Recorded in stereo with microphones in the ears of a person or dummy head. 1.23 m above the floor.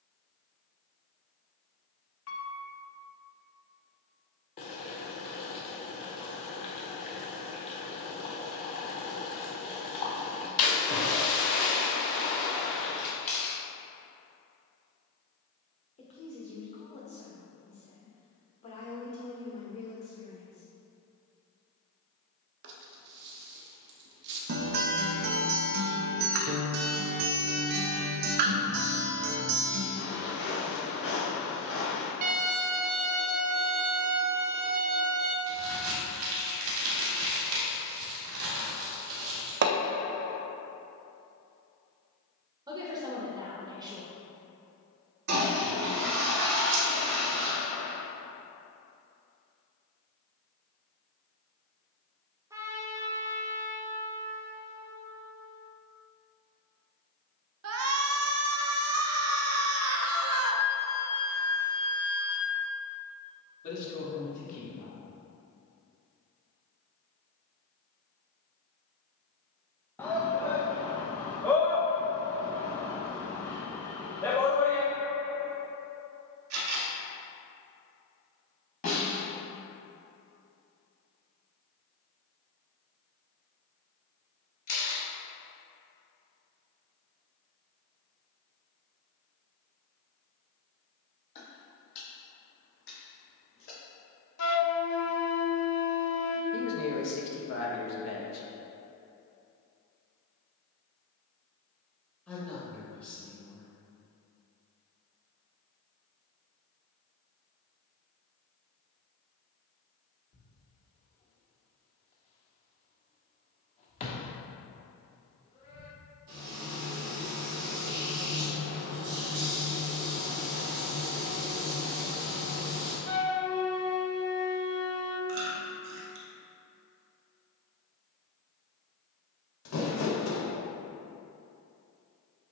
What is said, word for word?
It pleases you to call it so, he said, but I only told you my real experience. I'll get for some of it now, okay, sure. Perskokom tequila. बहुत बढ़िया He was nearly sixty-five years of age. I'm not nervous anymore.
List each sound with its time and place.
2.3 s a piano: 65° left (ahead or behind), 0.9 m
4.6 s boiling: 35° left (ahead or behind), 1.1 m
10.6 s a splash: 65° left (ahead or behind), 1.9 m
13.2 s a camera shutter: 15° left (ahead or behind), 1.3 m
16.0 s a woman speaking: 30° left (ahead or behind), 1.4 m
22.6 s a rattle: 55° right (ahead or behind), 0.9 m
24.5 s a guitar: 45° right (ahead or behind), 0.5 m
29.9 s footsteps: 35° left (ahead or behind), 1.8 m; by 32.1 s 65° left (ahead or behind), 3 m
32.2 s a violin: 40° right (ahead or behind), 0.7 m
35.5 s a crack: 75° right (ahead or behind), 1.3 m
39.6 s hammering: 50° right (ahead or behind), 0.6 m
42.7 s a woman speaking: 20° right (ahead or behind), 1.1 m
45.3 s a toilet flushing: 50° right (ahead or behind), 1.5 m
46.7 s keys jangling: 65° right (ahead or behind), 1.9 m
52.5 s a trumpet: 15° right (ahead or behind), 0.6 m
57.6 s a shout: 65° right (ahead or behind), 0.5 m
60.2 s a flute: 30° left (ahead or behind), 0.7 m
63.6 s a man speaking: 45° left (ahead or behind), 1.9 m
70.0 s a shout: 10° left (ahead or behind), 0.9 m
76.5 s a camera shutter: 80° right, 1.4 m
78.8 s a snare drum: 40° left (ahead or behind), 1.9 m
84.7 s a camera shutter: 60° left (ahead or behind), 1.7 m
91.3 s footsteps: 45° left (ahead or behind), 2.0 m; by 93.8 s 70° left (ahead or behind), 3.5 m
94.4 s a flute: 85° left, 1.1 m
96.5 s a man speaking: 80° left, 1.7 m
102.3 s a man speaking: 10° left (ahead or behind), 1.3 m
110.3 s a thud: 40° left (ahead or behind), 1.0 m
116.3 s frying: 45° right (ahead or behind), 1.5 m
123.0 s a flute: 20° left (ahead or behind), 1.5 m
125.3 s chewing: 60° right (ahead or behind), 0.8 m
129.7 s crumpling: 75° left (ahead or behind), 1.2 m